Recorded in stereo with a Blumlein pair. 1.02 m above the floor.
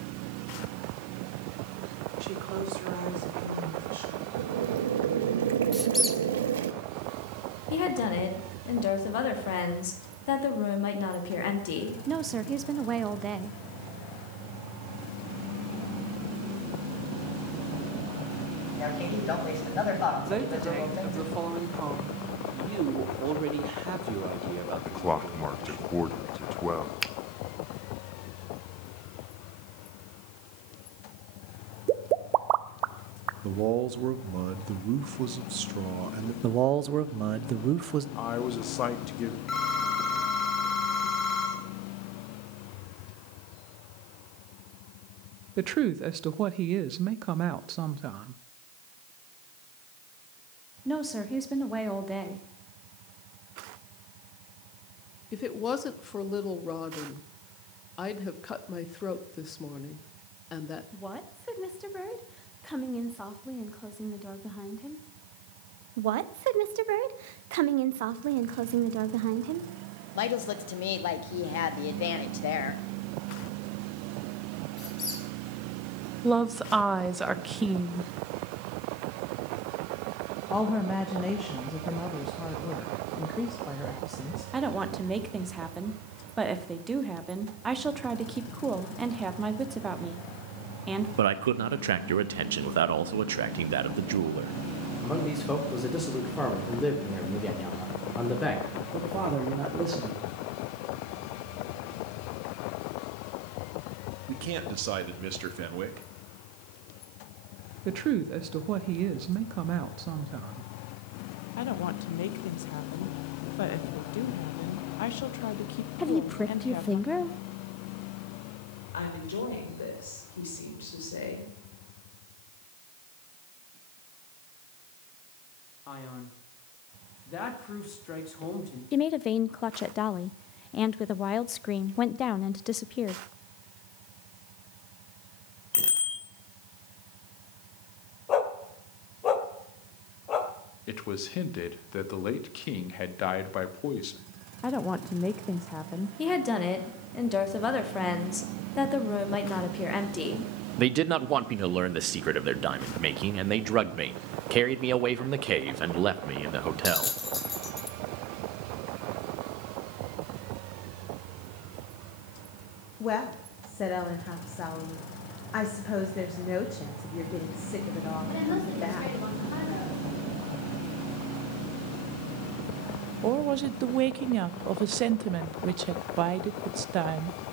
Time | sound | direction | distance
2.2 | a woman speaking | 40° right | 2.5 m
4.3 | boiling | 65° right | 0.9 m
5.7 | a squeak | 5° left | 1.3 m
7.7 | a woman speaking | 55° left | 2 m
12.1 | a woman speaking | 25° right | 1.0 m
18.8 | a man speaking | 30° left | 7 m
20.2 | a woman speaking | 20° right | 2 m
22.5 | a woman speaking | 45° right | 1.7 m
24.9 | a man speaking | 10° left | 0.9 m
27.0 | a finger snap | 5° left | 0.6 m
31.9 | a pop | 35° right | 0.6 m
33.4 | a man speaking | 40° right | 1.0 m
36.4 | a man speaking | 35° right | 0.6 m
38.1 | a man speaking | 35° left | 1.3 m
39.5 | a phone ringing | 25° left | 3 m
45.6 | a woman speaking | 35° right | 0.7 m
50.9 | a woman speaking | straight ahead | 2.5 m
55.3 | a woman speaking | 25° left | 1.4 m
60.9 | a woman speaking | 5° left | 1.8 m
66.0 | a woman speaking | 50° right | 0.8 m
70.2 | a woman speaking | 55° left | 1.6 m
74.8 | a squeak | 40° left | 7 m
76.2 | a woman speaking | 10° right | 1.0 m
80.5 | a woman speaking | 10° left | 1.5 m
84.5 | a woman speaking | 15° right | 1.6 m
91.2 | a man speaking | 60° right | 0.6 m
95.0 | a man speaking | 15° left | 2.5 m
98.9 | a man speaking | 25° right | 2.5 m
104.3 | a man speaking | 50° right | 1.6 m
107.8 | a woman speaking | 40° right | 1.0 m
111.6 | a woman speaking | 55° left | 0.8 m
116.0 | a woman speaking | 10° left | 0.5 m
118.9 | a woman speaking | 65° left | 4.5 m
125.9 | a man speaking | 35° left | 2 m
128.9 | a woman speaking | 30° left | 0.6 m
135.7 | a bicycle bell | 65° left | 3 m
138.3 | a dog barking | 30° left | 2.0 m
140.9 | a man speaking | 45° left | 1.4 m
144.6 | a woman speaking | 10° left | 0.6 m
146.2 | a woman speaking | 20° left | 2.0 m
150.8 | a man speaking | 35° right | 0.8 m
156.8 | a bell | 20° left | 1.3 m
163.0 | a woman speaking | 30° left | 1.7 m
168.3 | a woman speaking | 60° left | 5 m
173.2 | a woman speaking | 40° right | 0.6 m